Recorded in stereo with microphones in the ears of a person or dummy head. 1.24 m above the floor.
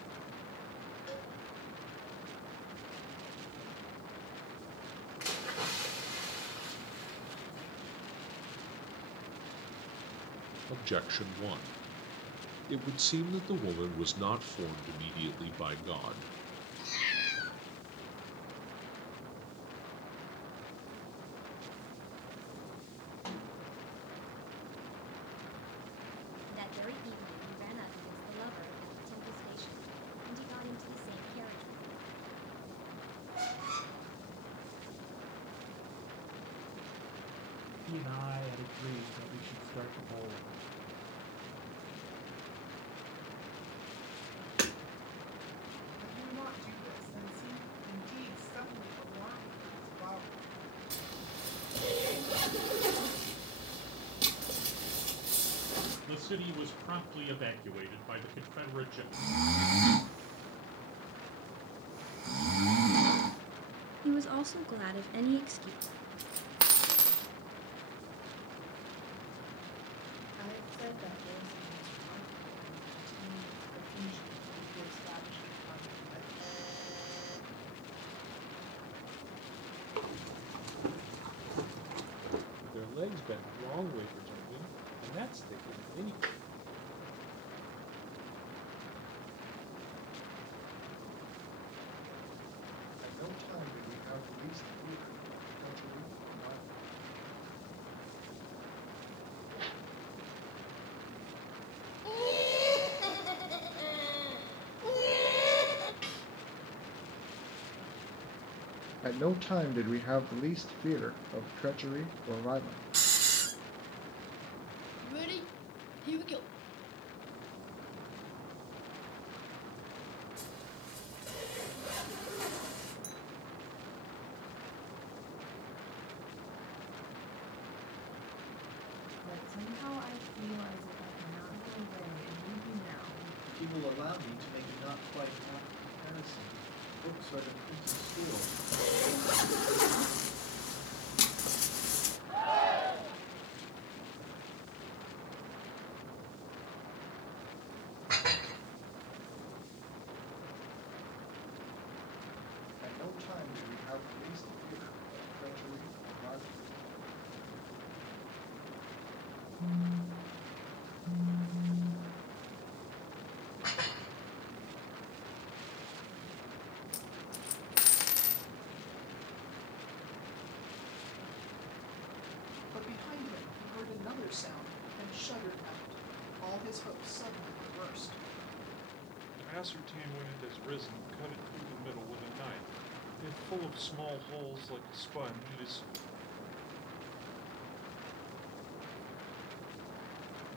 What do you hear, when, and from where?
1.1 s a cowbell: 5° left (ahead or behind), 2.5 m
5.2 s a splash: 15° right (ahead or behind), 4 m
10.7 s a man speaking: 30° right (ahead or behind), 0.7 m
16.8 s a cat meowing: 45° left (ahead or behind), 0.9 m
23.2 s a snare drum: 10° left (ahead or behind), 2 m
26.5 s a woman speaking: 65° right (ahead or behind), 1.8 m
33.3 s a squeak: 55° right (ahead or behind), 2 m
37.9 s a man speaking: 30° right (ahead or behind), 0.9 m
44.6 s hammering: 55° right (ahead or behind), 1.7 m
46.0 s a woman speaking: 10° right (ahead or behind), 5 m
50.9 s a zipper: 35° right (ahead or behind), 1.9 m
56.1 s a man speaking: 60° right (ahead or behind), 0.8 m
59.1 s snoring: 60° right (ahead or behind), 1.6 m
64.0 s a woman speaking: 55° right (ahead or behind), 0.6 m
65.8 s a dropped coin: 25° right (ahead or behind), 0.8 m
70.4 s a woman speaking: 5° right (ahead or behind), 4.5 m
76.4 s a buzzer: 35° right (ahead or behind), 1.9 m
80.0 s breathing: 70° right (ahead or behind), 1.0 m
82.6 s a man speaking: 30° right (ahead or behind), 0.7 m
86.2 s tapping: 70° right (ahead or behind), 2 m
93.0 s a man speaking: 65° right (ahead or behind), 2 m
99.5 s a whoosh: 30° right (ahead or behind), 1.1 m
102.0 s laughter: 15° left (ahead or behind), 0.5 m
106.0 s a snare drum: 10° right (ahead or behind), 5 m
109.0 s a man speaking: 5° left (ahead or behind), 0.7 m
112.9 s a hiss: 65° right (ahead or behind), 1.9 m
115.0 s a child speaking: 55° left (ahead or behind), 1.1 m
120.4 s a zipper: 5° right (ahead or behind), 4.5 m
123.0 s a clink: 45° right (ahead or behind), 1.2 m
129.2 s a woman speaking: 10° right (ahead or behind), 5 m
133.5 s a man speaking: 25° left (ahead or behind), 3 m
137.9 s a zipper: 70° left (ahead or behind), 0.8 m
142.3 s a shout: 20° right (ahead or behind), 1.3 m
148.1 s dishes clattering: 55° right (ahead or behind), 3 m
152.8 s a man speaking: 5° left (ahead or behind), 3 m
159.6 s a phone buzzing: 60° right (ahead or behind), 2.5 m
163.6 s dishes clattering: 20° left (ahead or behind), 3.5 m
166.9 s a dropped coin: 50° left (ahead or behind), 0.8 m
172.7 s a woman speaking: 5° left (ahead or behind), 3 m
179.4 s a man speaking: centre (ahead or behind), 1.4 m
185.9 s cutlery clinking: 15° right (ahead or behind), 1.2 m